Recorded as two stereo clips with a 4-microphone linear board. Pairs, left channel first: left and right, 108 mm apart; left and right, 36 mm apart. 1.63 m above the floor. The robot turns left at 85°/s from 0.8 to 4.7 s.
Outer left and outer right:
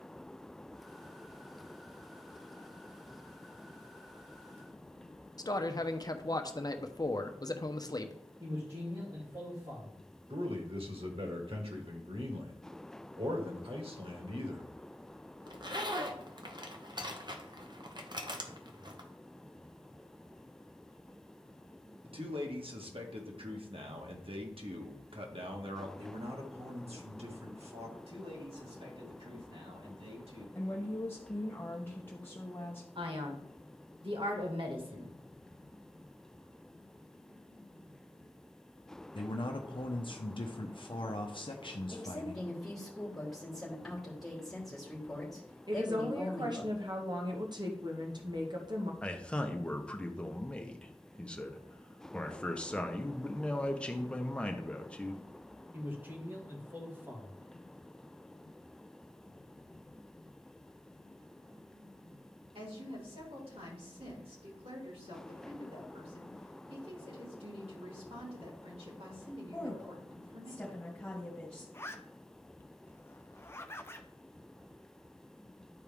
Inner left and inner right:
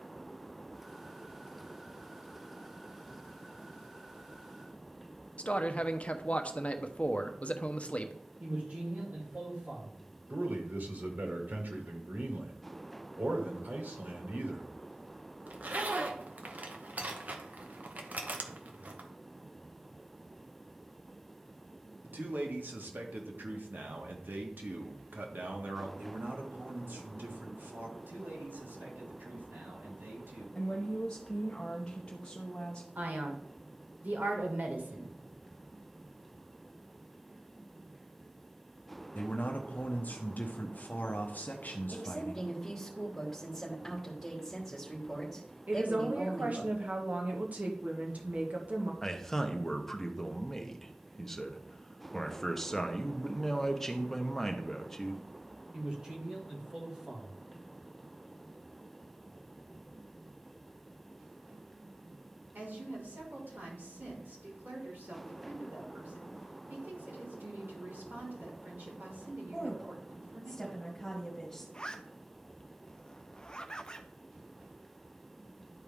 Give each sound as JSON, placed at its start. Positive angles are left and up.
{"t": 5.4, "sound": "a man speaking", "side_deg": 35, "distance_m": 0.8}
{"t": 8.4, "sound": "a man speaking", "side_deg": -60, "distance_m": 2.5}
{"t": 10.3, "sound": "a man speaking", "side_deg": -60, "distance_m": 1.8}
{"t": 15.5, "sound": "a zipper", "side_deg": -45, "distance_m": 0.9}
{"t": 22.0, "sound": "a man speaking", "side_deg": -60, "distance_m": 1.4}
{"t": 26.0, "sound": "a man speaking", "side_deg": -75, "distance_m": 2.0}
{"t": 28.0, "sound": "a man speaking", "side_deg": -75, "distance_m": 4.5}
{"t": 30.6, "sound": "a woman speaking", "side_deg": 20, "distance_m": 0.8}
{"t": 33.0, "sound": "a man speaking", "side_deg": -55, "distance_m": 1.7}
{"t": 39.1, "sound": "a man speaking", "side_deg": 50, "distance_m": 0.8}
{"t": 41.9, "sound": "a woman speaking", "side_deg": 0, "distance_m": 2.5}
{"t": 45.7, "sound": "a woman speaking", "side_deg": -40, "distance_m": 1.4}
{"t": 49.0, "sound": "a man speaking", "side_deg": 10, "distance_m": 1.0}
{"t": 55.7, "sound": "a man speaking", "side_deg": -20, "distance_m": 1.9}
{"t": 62.5, "sound": "a woman speaking", "side_deg": -70, "distance_m": 4.5}
{"t": 69.5, "sound": "a woman speaking", "side_deg": 15, "distance_m": 2.0}
{"t": 71.7, "sound": "a zipper", "side_deg": 25, "distance_m": 0.7}